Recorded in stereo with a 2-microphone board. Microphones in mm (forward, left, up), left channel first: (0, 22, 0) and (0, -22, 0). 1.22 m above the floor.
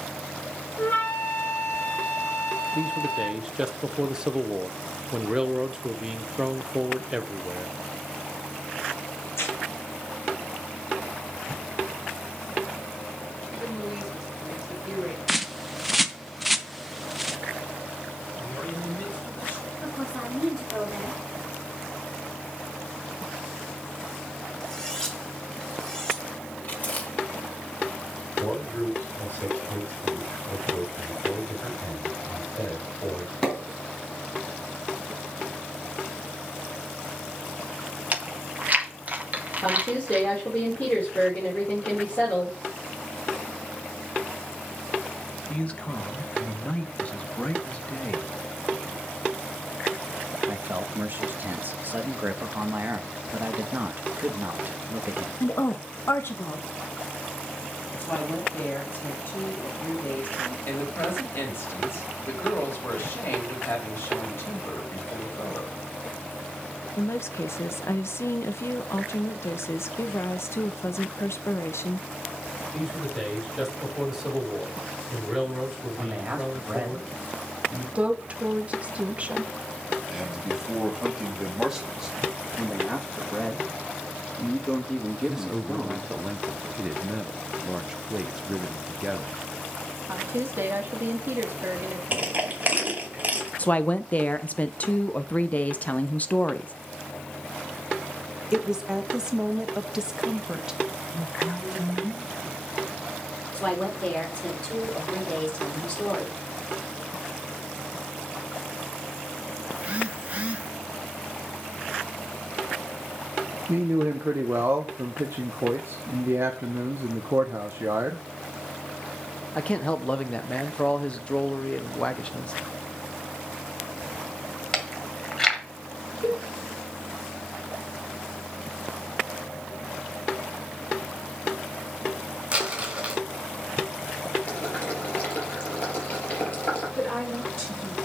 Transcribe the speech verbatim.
These were the days just before the Civil War, when railroads were being thrown forward everywhere. What groups of such groups are working in four different ends instead of four? On Tuesday, I shall be in Petersburg, and everything can be settled. He is calm, and the night is as bright as day. I felt Mercer's tense, sudden grip upon my arm, but I did not, could not, look at him. And oh, Archibald. So I went there and spent two or three days. In the present instance, the girls were ashamed of having shown temper before Philip. In most cases, I have seen a few alternate doses give rise to a pleasant perspiration. These were the days just before the Civil War, when railroads were being thrown forward and broke towards extinction. And before hunting the mussels. When they ask for bread, you don't even give them overlapped the length of pitted metal, large plates riveted together. On Tuesday, I shall be in Petersburg. So I went there and spent two or three days telling him stories. It was at this moment of discomfort. So I went there and spent two or three days telling him stories. We knew him pretty well from pitching quoits in the afternoons in the courthouse yard. I can't help loving that man for all his drollery and waggishness.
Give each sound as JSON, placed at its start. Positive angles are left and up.
{"t": 0.8, "sound": "a flute", "side_deg": 50, "distance_m": 1.0}
{"t": 2.8, "sound": "a man speaking", "side_deg": -20, "distance_m": 0.8}
{"t": 9.3, "sound": "tearing paper", "side_deg": 70, "distance_m": 1.5}
{"t": 13.5, "sound": "a woman speaking", "side_deg": 0, "distance_m": 5.0}
{"t": 15.3, "sound": "a bird", "side_deg": 0, "distance_m": 0.6}
{"t": 18.4, "sound": "a man speaking", "side_deg": 40, "distance_m": 6.0}
{"t": 19.8, "sound": "a woman speaking", "side_deg": 10, "distance_m": 4.0}
{"t": 24.6, "sound": "cutlery clinking", "side_deg": 15, "distance_m": 2.5}
{"t": 26.6, "sound": "chewing", "side_deg": 40, "distance_m": 1.9}
{"t": 28.4, "sound": "a man speaking", "side_deg": 50, "distance_m": 4.0}
{"t": 33.4, "sound": "a pop", "side_deg": 15, "distance_m": 3.0}
{"t": 38.1, "sound": "chewing", "side_deg": -40, "distance_m": 1.1}
{"t": 39.6, "sound": "a woman speaking", "side_deg": 35, "distance_m": 4.0}
{"t": 45.5, "sound": "a man speaking", "side_deg": 30, "distance_m": 1.0}
{"t": 50.5, "sound": "a man speaking", "side_deg": -50, "distance_m": 1.0}
{"t": 55.4, "sound": "a woman speaking", "side_deg": 65, "distance_m": 0.9}
{"t": 58.0, "sound": "a woman speaking", "side_deg": 50, "distance_m": 2.5}
{"t": 60.7, "sound": "a woman speaking", "side_deg": 60, "distance_m": 3.0}
{"t": 67.0, "sound": "a woman speaking", "side_deg": 80, "distance_m": 0.7}
{"t": 72.7, "sound": "a man speaking", "side_deg": -5, "distance_m": 5.0}
{"t": 76.0, "sound": "a man speaking", "side_deg": -30, "distance_m": 3.0}
{"t": 78.0, "sound": "a woman speaking", "side_deg": -30, "distance_m": 1.0}
{"t": 80.1, "sound": "a man speaking", "side_deg": -10, "distance_m": 3.0}
{"t": 82.6, "sound": "a man speaking", "side_deg": 10, "distance_m": 1.3}
{"t": 85.3, "sound": "a man speaking", "side_deg": -15, "distance_m": 0.6}
{"t": 90.1, "sound": "a woman speaking", "side_deg": -60, "distance_m": 1.6}
{"t": 92.1, "sound": "crushing", "side_deg": -40, "distance_m": 2.5}
{"t": 93.6, "sound": "a woman speaking", "side_deg": 35, "distance_m": 0.5}
{"t": 98.5, "sound": "a woman speaking", "side_deg": -15, "distance_m": 1.2}
{"t": 101.1, "sound": "a woman speaking", "side_deg": -10, "distance_m": 4.5}
{"t": 103.5, "sound": "a woman speaking", "side_deg": 30, "distance_m": 3.5}
{"t": 109.7, "sound": "a phone buzzing", "side_deg": -35, "distance_m": 1.3}
{"t": 113.7, "sound": "a man speaking", "side_deg": -70, "distance_m": 0.7}
{"t": 119.5, "sound": "a man speaking", "side_deg": 30, "distance_m": 0.7}
{"t": 124.7, "sound": "chewing", "side_deg": 15, "distance_m": 1.6}
{"t": 126.2, "sound": "a cowbell", "side_deg": 55, "distance_m": 2.5}
{"t": 132.5, "sound": "crumpling", "side_deg": -25, "distance_m": 3.0}
{"t": 134.5, "sound": "boiling", "side_deg": 35, "distance_m": 3.5}
{"t": 137.0, "sound": "a woman speaking", "side_deg": 25, "distance_m": 5.0}